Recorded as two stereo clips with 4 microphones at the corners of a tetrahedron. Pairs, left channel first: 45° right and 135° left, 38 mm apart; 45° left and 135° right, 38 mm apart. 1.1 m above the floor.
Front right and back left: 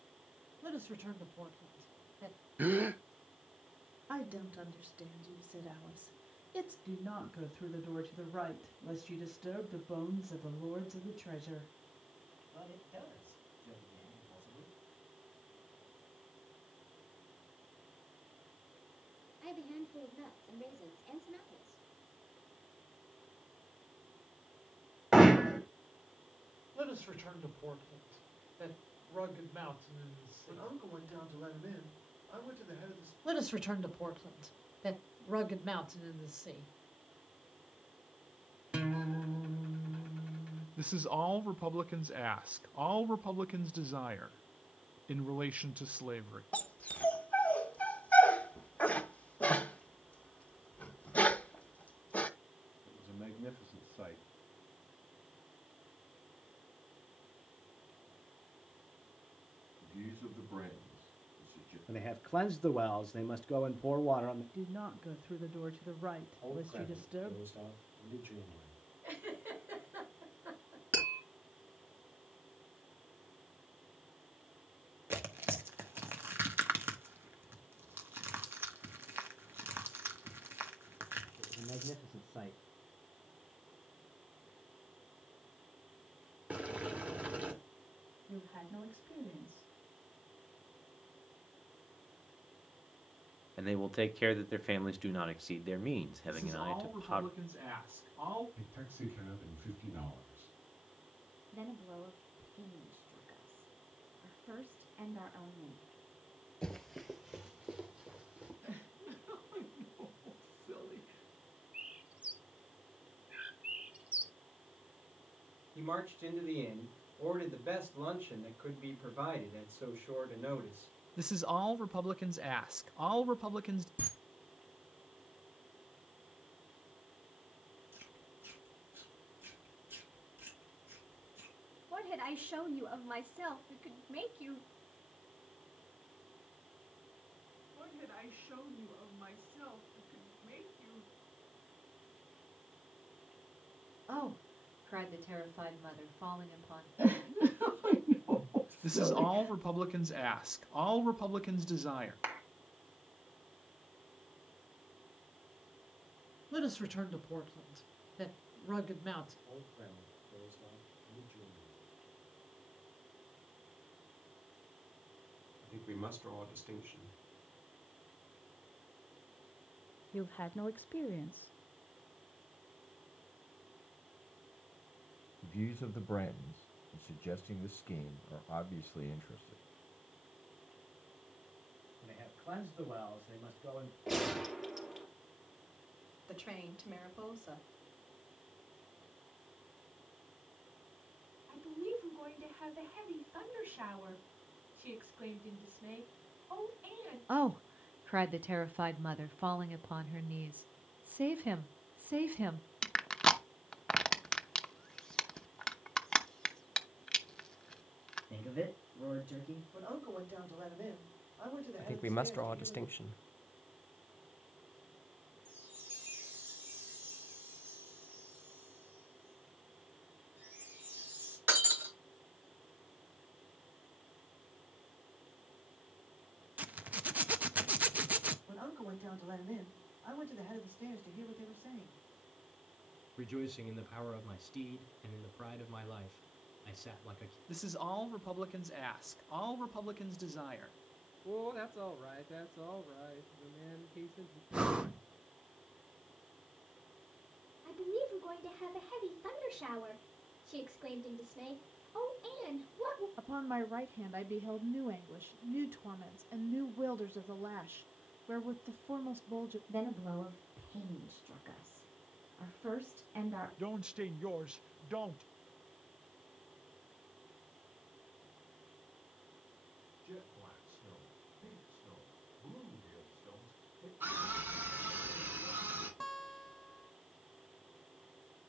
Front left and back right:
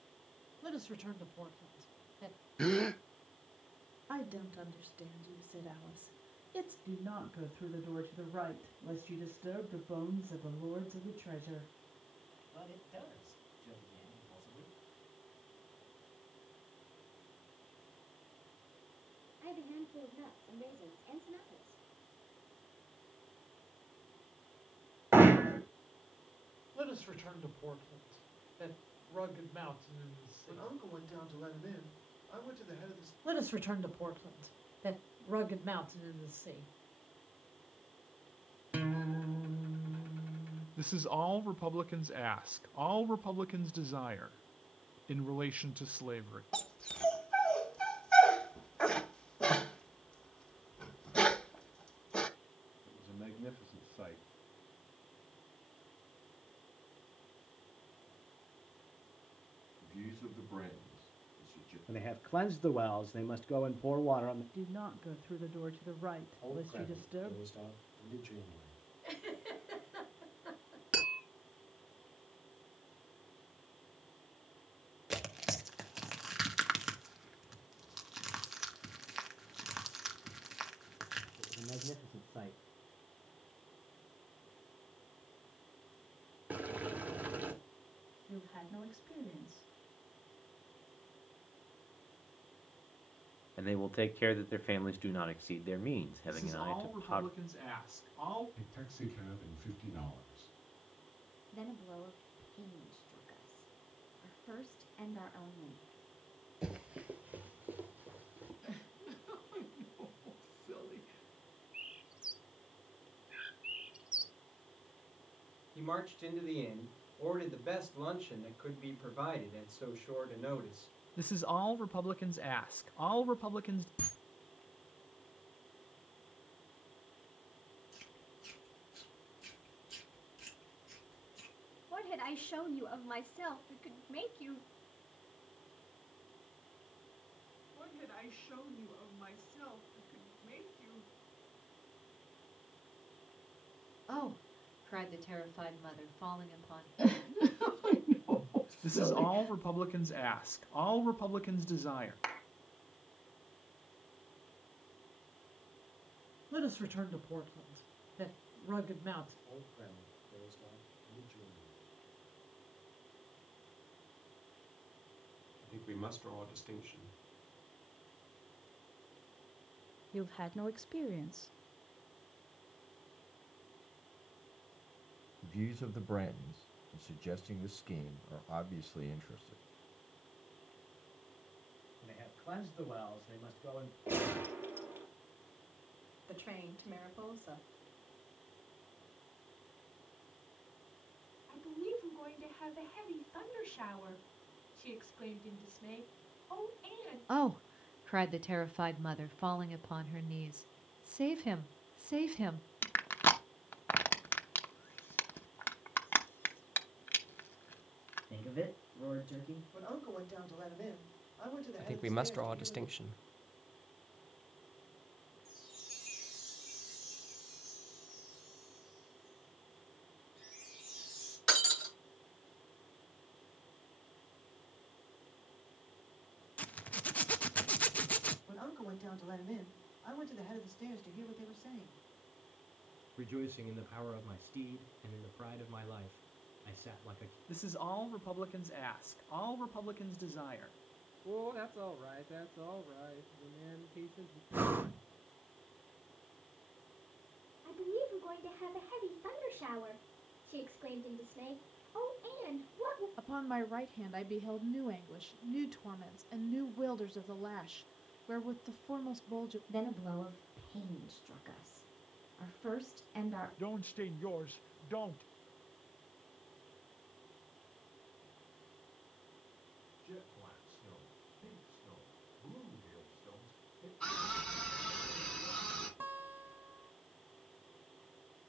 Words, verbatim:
Let us return to Portland. And I don't understand you, said Alice. It's do not go through the door to the right, lest you disturb the bones of the lords of the treasure. But it does, Joe began impulsively. I have a handful of nuts and raisins and some apples. Let us return to Portland, that rugged mountain in the sea. When Uncle went down to let him in, I went to the head of the... Let us return to Portland, that rugged mountain in the sea. This is all Republicans ask, all Republicans desire in relation to slavery. It was a magnificent sight. The views of the brands. When they have cleansed the wells, they must go and pour water on them. Do not go through the door to the right, Old lest you disturb. Closed off into January. It's a magnificent sight. You've had no experience. And they will take care that their families do not exceed their means, having an eye to poverty. All Republicans ask. All a taxi cab and fifty dollars. Then a blow of pain struck us, our first and our only. Oh, silly. He marched into the inn, ordered the best luncheon that could be provided at so short a notice. This is all Republicans ask. All Republicans... What had I shown you of myself that could make you... What had I shown you of myself that could make you... Oh, cried the terrified mother, falling upon him. This is all Republicans ask, all Republicans desire. Let us return to Portland, that rugged mountain. Old Kremlin, those like the German. I think we must draw a distinction. You've had no experience. The views of the Brantons in suggesting this scheme are obviously interested. When they have cleansed the wells, they must go and... The train to Mariposa. I believe we're going to have a heavy thunder shower, she exclaimed in dismay. Oh, Anne! Oh, cried the terrified mother, falling upon her knees. Save him! Save him! Think of it, roared Turkey. When Uncle went down to let him in, I went to the I think we must draw a distinction. When Uncle went down to let him in, I went to the head of the stairs to hear what they were saying. Rejoicing in the power of my steed and in the pride of my life, I sat like a... This is all Republicans ask, all Republicans desire. Oh, that's all right, that's all right. The man cases... I believe we're going to have a heavy thunder shower, she exclaimed in dismay. Oh, Anne, what... Upon my right hand I beheld new anguish, new torments, and new wilders of the lash, wherewith the foremost bulge of... Then a blow of pain struck us, our first and our... Don't stain yours, don't. Jet black snow, pink snow, blue hailstones.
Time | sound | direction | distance
0.6 | a man speaking | 150° left | 1.8 m
2.6 | a gasp | 115° left | 0.7 m
4.1 | a woman speaking | straight behind | 2 m
6.8 | a woman speaking | 145° right | 1.7 m
12.5 | a man speaking | 135° left | 7.5 m
19.4 | a woman speaking | 145° right | 3 m
25.1 | hammering | 155° right | 2.5 m
26.8 | a man speaking | 165° left | 4.5 m
30.5 | a man speaking | 140° left | 7 m
33.2 | a man speaking | 155° right | 1.5 m
38.7 | a guitar | 170° right | 1.5 m
40.8 | a man speaking | straight behind | 0.6 m
46.5 | a dog barking | 10° right | 0.9 m
52.9 | a man speaking | 175° left | 1.7 m
59.8 | a man speaking | 135° left | 7.5 m
61.9 | a man speaking | 20° left | 0.6 m
64.5 | a woman speaking | 175° right | 0.7 m
66.4 | a man speaking | 130° left | 6.5 m
69.0 | a giggle | 145° left | 6.5 m
70.9 | tapping | 165° left | 4 m
75.1 | tearing paper | 140° left | 1.1 m
81.4 | a man speaking | 160° right | 1.2 m
86.5 | boiling | straight behind | 1.5 m
88.3 | a woman speaking | 130° left | 7 m
93.6 | a man speaking | 50° left | 0.9 m
96.3 | a man speaking | 130° left | 7.5 m
98.6 | a man speaking | 125° left | 6 m
101.5 | a woman speaking | 105° left | 1.9 m
106.6 | running footsteps | 95° right | 1.1 m
108.6 | a giggle | 140° left | 3 m
111.7 | a bird | 170° left | 0.9 m
115.8 | a man speaking | 145° left | 4.5 m
121.2 | a man speaking | 70° left | 0.6 m
124.0 | a camera shutter | 105° left | 1.8 m
127.9 | chewing | 140° left | 6.5 m
131.9 | a woman speaking | 90° left | 1.8 m
137.7 | a woman speaking | 110° left | 6.5 m
144.1 | a woman speaking | 120° left | 2.5 m
147.0 | a giggle | 115° left | 7.5 m
148.8 | a man speaking | 60° left | 1.1 m
152.2 | a clap | 120° left | 1.6 m
156.5 | a man speaking | 135° right | 1.9 m
159.5 | a man speaking | 140° left | 6.5 m
165.6 | a man speaking | 155° left | 4 m
170.1 | a woman speaking | 30° right | 0.5 m
175.4 | a man speaking | 45° right | 0.6 m
182.0 | a man speaking | 115° left | 7 m
184.1 | a gunshot | 145° right | 3 m
186.3 | a woman speaking | 165° right | 3 m
191.5 | a woman speaking | 105° left | 4 m
197.3 | a woman speaking | 170° left | 0.6 m
202.8 | crushing | 25° left | 0.7 m
208.3 | a man speaking | 175° left | 2 m
209.7 | a man speaking | 130° left | 6.5 m
211.8 | a man speaking | 55° right | 0.5 m
215.4 | a chime | 135° left | 6 m
221.5 | breaking glass | 120° left | 7.5 m
226.6 | a zipper | 90° left | 0.6 m
228.5 | a man speaking | 120° left | 7 m
233.2 | a man speaking | 140° right | 1.8 m
237.5 | a man speaking | 40° left | 1.0 m
241.2 | a woman speaking | 150° right | 0.7 m
244.5 | breathing | 160° right | 0.8 m
247.7 | a woman speaking | 165° right | 3 m
253.2 | a woman speaking | 145° left | 1.1 m
259.7 | a woman speaking | 140° left | 2 m
263.6 | a man speaking | 75° left | 0.6 m
270.0 | a man speaking | 155° left | 4 m
274.0 | a scream | 110° left | 8 m
276.0 | a guitar | 135° right | 1.6 m